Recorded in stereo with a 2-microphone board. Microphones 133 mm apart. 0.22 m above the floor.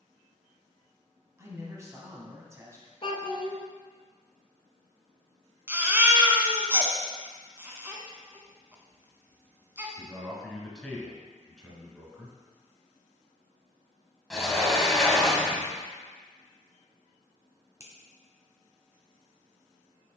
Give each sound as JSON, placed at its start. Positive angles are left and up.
{"t": 1.4, "sound": "a man speaking", "side_deg": -20, "distance_m": 1.7}
{"t": 3.0, "sound": "a child speaking", "side_deg": 40, "distance_m": 1.4}
{"t": 5.7, "sound": "a baby crying", "side_deg": -15, "distance_m": 1.0}
{"t": 10.0, "sound": "a man speaking", "side_deg": 0, "distance_m": 2.5}
{"t": 14.3, "sound": "a sliding door", "side_deg": 5, "distance_m": 1.6}
{"t": 17.8, "sound": "a finger snap", "side_deg": -20, "distance_m": 1.5}